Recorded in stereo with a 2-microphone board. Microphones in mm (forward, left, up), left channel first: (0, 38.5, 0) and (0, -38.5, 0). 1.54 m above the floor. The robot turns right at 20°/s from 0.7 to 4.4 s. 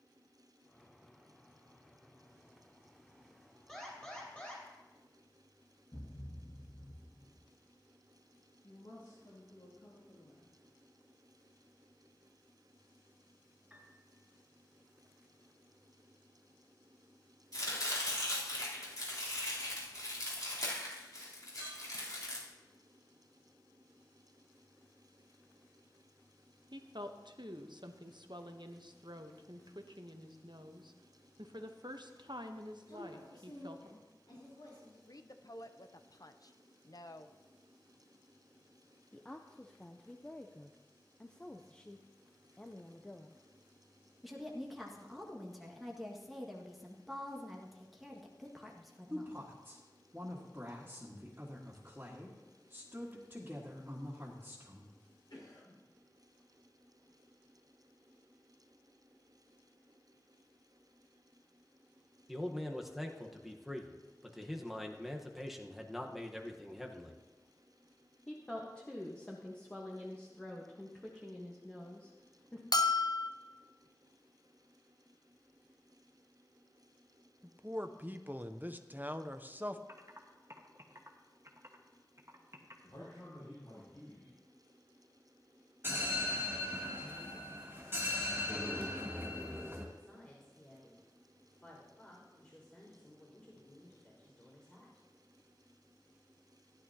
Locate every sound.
3.7 s an alarm: 10° left (ahead or behind), 4 m; by 4.6 s 25° left (ahead or behind), 4 m
5.9 s a thud: 30° left (ahead or behind), 3.5 m
8.6 s a woman speaking: 75° left (ahead or behind), 2.5 m
13.7 s a piano: 15° right (ahead or behind), 3 m
17.5 s chopping: 60° left (ahead or behind), 3.5 m
21.6 s a clink: 80° left, 5 m
26.7 s a woman speaking: 80° right, 0.9 m
32.9 s a woman speaking: 75° left (ahead or behind), 4 m
35.1 s a woman speaking: 55° left (ahead or behind), 0.7 m
39.1 s a woman speaking: 10° left (ahead or behind), 0.5 m
44.2 s a woman speaking: centre (ahead or behind), 1.7 m
49.1 s a woman speaking: 20° right (ahead or behind), 1.7 m
55.3 s a cough: 70° left (ahead or behind), 5.5 m
62.3 s a man speaking: 5° right (ahead or behind), 1.1 m
68.3 s a woman speaking: 15° left (ahead or behind), 1.2 m
72.7 s a bell: 60° left (ahead or behind), 0.6 m
77.4 s a man speaking: 25° right (ahead or behind), 0.6 m
79.9 s typing on a keyboard: 40° right (ahead or behind), 1.2 m
82.8 s a man speaking: 55° left (ahead or behind), 5.5 m
85.8 s a bell: 30° right (ahead or behind), 2.0 m
90.0 s a woman speaking: 30° left (ahead or behind), 4.5 m